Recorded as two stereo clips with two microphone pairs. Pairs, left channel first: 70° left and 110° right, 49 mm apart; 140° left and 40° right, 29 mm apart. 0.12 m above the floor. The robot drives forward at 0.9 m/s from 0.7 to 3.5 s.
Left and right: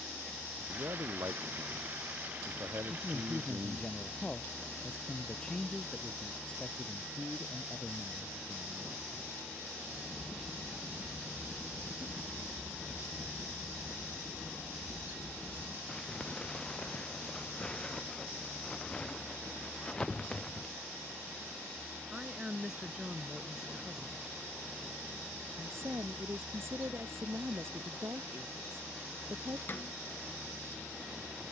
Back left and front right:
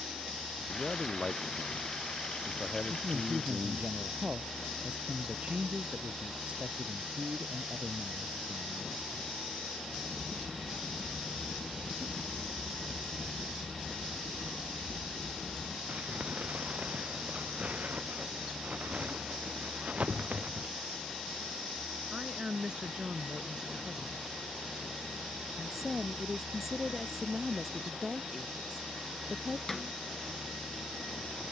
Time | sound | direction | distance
0.7 | a man speaking | 130° right | ?
2.9 | a man speaking | straight ahead | ?
9.9 | a crack | 75° left | ?
15.9 | crumpling | 5° right | ?
22.1 | a woman speaking | 45° right | ?
25.6 | a woman speaking | 120° right | ?
29.7 | a snare drum | 65° left | ?